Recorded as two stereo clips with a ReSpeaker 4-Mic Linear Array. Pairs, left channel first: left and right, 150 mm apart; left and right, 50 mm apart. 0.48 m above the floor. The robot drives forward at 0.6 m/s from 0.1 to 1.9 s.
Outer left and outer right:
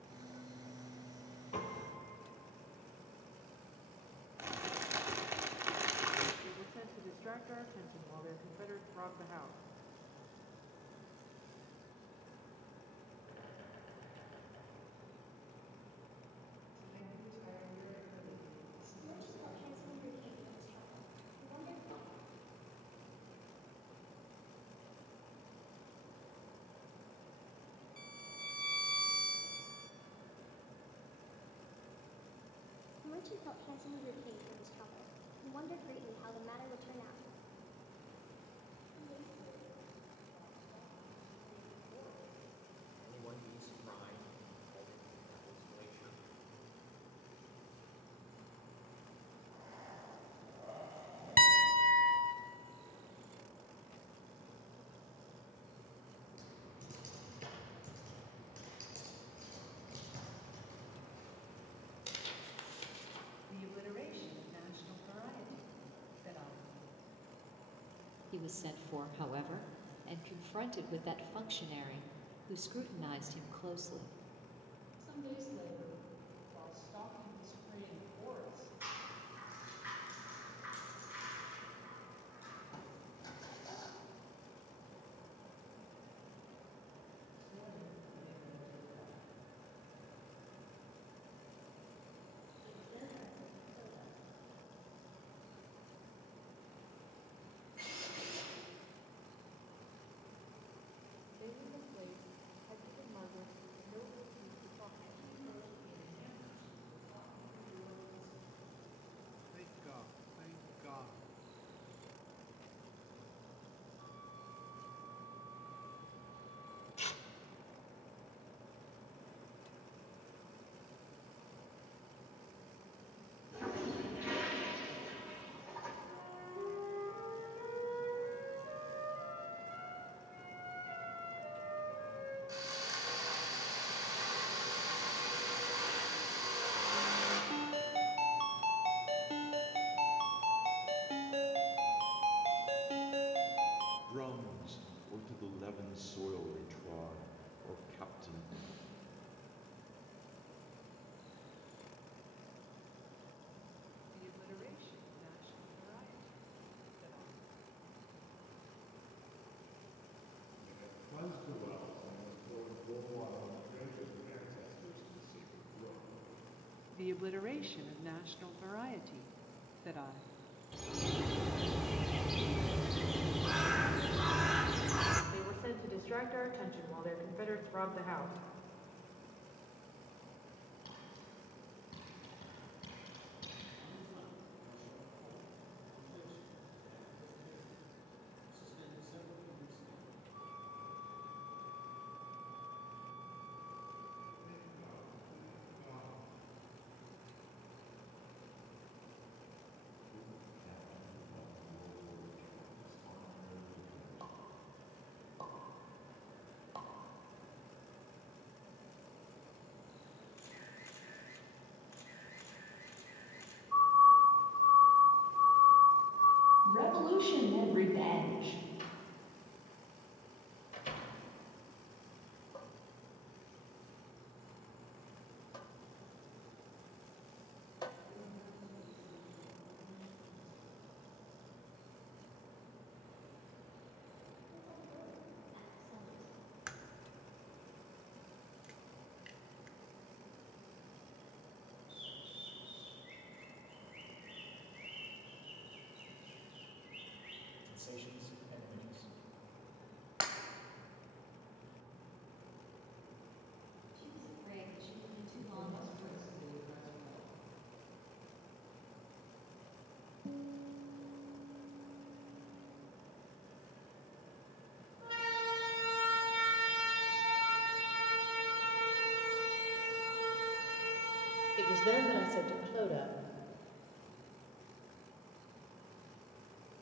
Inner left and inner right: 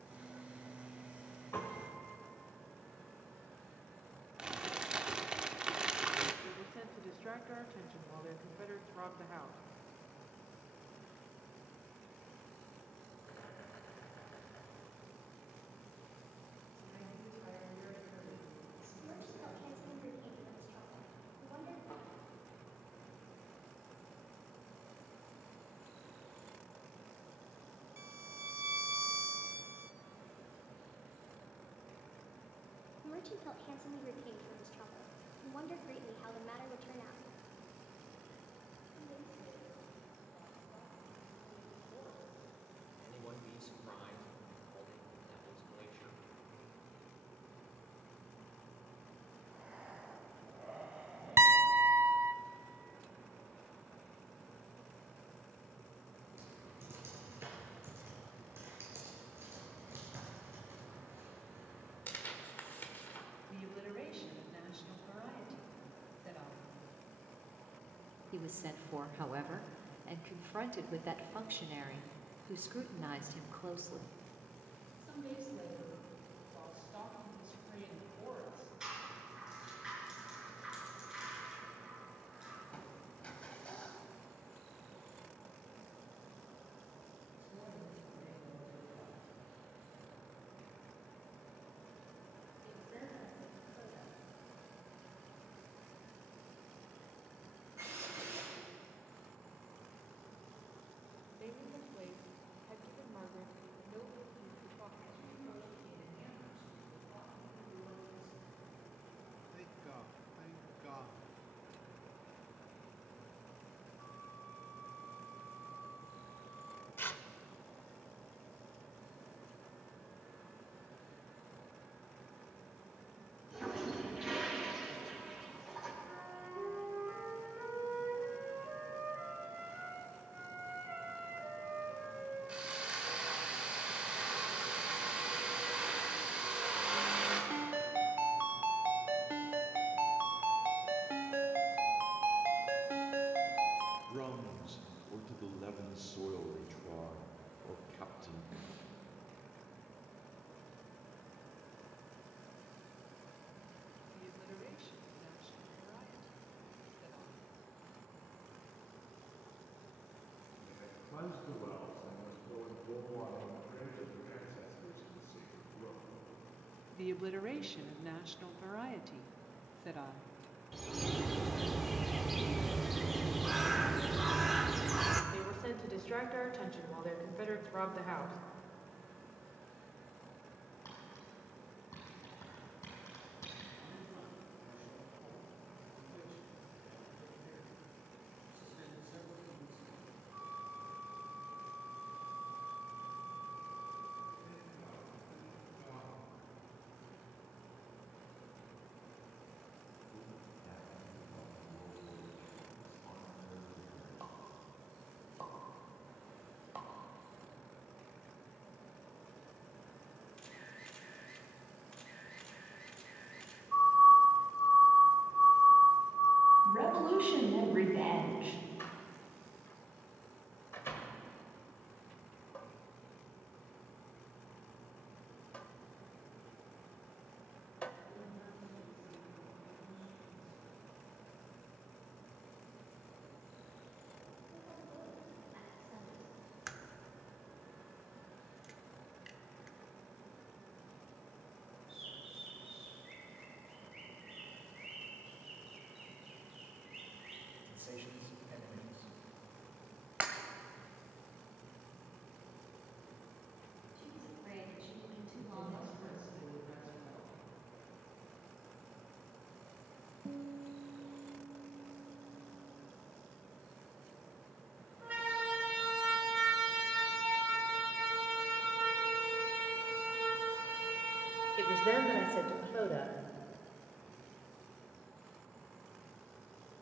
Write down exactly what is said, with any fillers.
It was sent to distract our attention while their Confederates robbed the house. The merchant felt handsomely repaid for his trouble, and wondered greatly how the matter would turn out. Anyone be surprised when called it the Devil's Glacier? The obliteration of national variety, said I. He was sent for, however, and confronted with that functionary, who scrutinized him closely. Some days later, while stalking his prey in the forest, Bailey McWade had given Margaret no excuse to talk as she approached the inn in Amherst. Thank God, thank God. Drums, or to the leavened soil they trod, or Captain. The obliteration of national variety, said I. They had cleansed the wells and was poured more water on the graves of their ancestors in the sacred grove. The obliteration of national variety, said I. They were sent to distract our attention while their Confederates robbed the house. Revolution and revenge. Sensations and news. She was afraid that she had been too long in the prison. It was then that I said to Clodagh,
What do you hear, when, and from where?
1.5 s a piano: 55° left (ahead or behind), 2.5 m; by 2.0 s 50° left (ahead or behind), 2.5 m
4.4 s crumpling: 20° right (ahead or behind), 0.7 m
6.4 s a woman speaking: 20° right (ahead or behind), 0.7 m
13.3 s a bird: 65° left (ahead or behind), 3 m
16.8 s a woman speaking: 75° right (ahead or behind), 6 m
19.0 s a woman speaking: 50° right (ahead or behind), 3.5 m
21.9 s a thud: 70° left (ahead or behind), 5.5 m
28.0 s a violin: 70° right (ahead or behind), 0.5 m
33.0 s a woman speaking: 25° left (ahead or behind), 0.8 m
38.9 s a woman speaking: 40° left (ahead or behind), 2 m
42.9 s a man speaking: 15° left (ahead or behind), 1.8 m
49.5 s breathing: 25° right (ahead or behind), 2 m
51.4 s a piano: 70° right (ahead or behind), 0.6 m
56.4 s typing on a keyboard: 60° right (ahead or behind), 4.5 m
62.1 s tearing paper: 45° left (ahead or behind), 1.6 m
63.5 s a woman speaking: 15° right (ahead or behind), 2.5 m
68.3 s a woman speaking: 45° right (ahead or behind), 0.9 m
75.0 s a woman speaking: 25° right (ahead or behind), 3 m
78.8 s a rattle: 15° right (ahead or behind), 6 m
82.6 s crushing: 25° left (ahead or behind), 1.8 m
87.4 s a man speaking: 35° right (ahead or behind), 4 m
92.6 s a woman speaking: 35° right (ahead or behind), 6 m
97.8 s a drill: 75° right (ahead or behind), 7.5 m
101.3 s a woman speaking: 25° right (ahead or behind), 1.4 m
105.0 s a man speaking: 20° right (ahead or behind), 8.5 m
109.5 s a man speaking: 5° right (ahead or behind), 0.8 m
114.0 s a flute: 70° left (ahead or behind), 8.5 m
117.0 s tearing paper: 45° left (ahead or behind), 0.5 m
123.5 s a toilet flushing: 10° right (ahead or behind), 5 m
126.0 s a flute: 60° right (ahead or behind), 7 m
132.5 s sawing: 25° right (ahead or behind), 2 m
137.5 s a ringtone: 45° right (ahead or behind), 0.5 m
144.1 s a man speaking: centre (ahead or behind), 1.2 m
148.5 s a snare drum: 30° right (ahead or behind), 4.5 m
154.1 s a woman speaking: 15° right (ahead or behind), 1.5 m
160.6 s a man speaking: 70° left (ahead or behind), 3.5 m
166.9 s a woman speaking: 10° right (ahead or behind), 0.7 m
170.7 s a bird: 5° right (ahead or behind), 0.9 m
175.3 s a woman speaking: 15° left (ahead or behind), 1.6 m
180.8 s tapping: 75° left (ahead or behind), 7 m
183.7 s a man speaking: 35° right (ahead or behind), 3.5 m
190.3 s a flute: 70° right (ahead or behind), 6 m
194.4 s a man speaking: 45° left (ahead or behind), 6.5 m
200.1 s a man speaking: 60° left (ahead or behind), 3.5 m
204.2 s a pop: 35° right (ahead or behind), 2.5 m
210.4 s a camera shutter: 20° left (ahead or behind), 1.4 m
213.7 s a siren: 5° right (ahead or behind), 8 m; by 216.6 s 5° left (ahead or behind), 11.5 m
216.7 s a woman speaking: 30° right (ahead or behind), 3.5 m
218.8 s a door slam: 60° left (ahead or behind), 1.5 m
222.5 s a cupboard door: 30° left (ahead or behind), 0.8 m
228.0 s a woman speaking: 10° left (ahead or behind), 7.5 m
234.5 s a woman speaking: 45° right (ahead or behind), 3.5 m
236.7 s a crack: 5° right (ahead or behind), 0.8 m
241.9 s a bird: 10° right (ahead or behind), 4 m
247.7 s a man speaking: 40° right (ahead or behind), 2.5 m
250.2 s breaking glass: 35° right (ahead or behind), 1.6 m
253.9 s a woman speaking: 30° right (ahead or behind), 4.5 m
255.4 s a woman speaking: 30° right (ahead or behind), 3.5 m
260.2 s a guitar: 65° right (ahead or behind), 0.7 m
265.0 s a siren: 40° right (ahead or behind), 3.5 m; by 272.6 s 25° left (ahead or behind), 12.5 m
271.6 s a woman speaking: 45° left (ahead or behind), 1.4 m